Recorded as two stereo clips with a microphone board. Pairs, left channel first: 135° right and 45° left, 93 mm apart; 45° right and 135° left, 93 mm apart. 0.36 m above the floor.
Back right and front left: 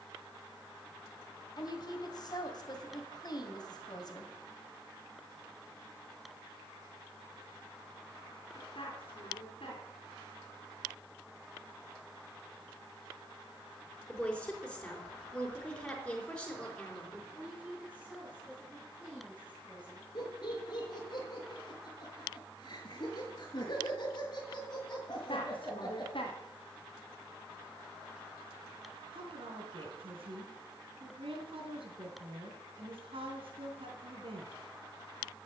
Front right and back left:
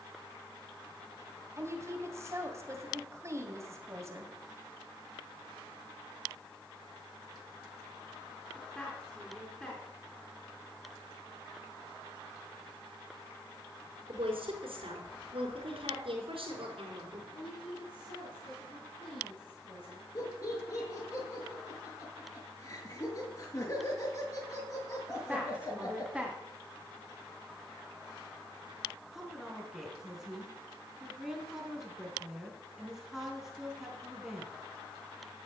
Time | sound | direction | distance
1.6 | a woman speaking | 170° right | 2.5 m
8.6 | a woman speaking | 120° right | 4 m
14.1 | a woman speaking | 145° left | 5 m
17.3 | a woman speaking | 30° right | 7.5 m
20.1 | laughter | 95° right | 5.5 m
25.1 | a woman speaking | 140° right | 2.5 m
29.1 | a woman speaking | 50° left | 3.5 m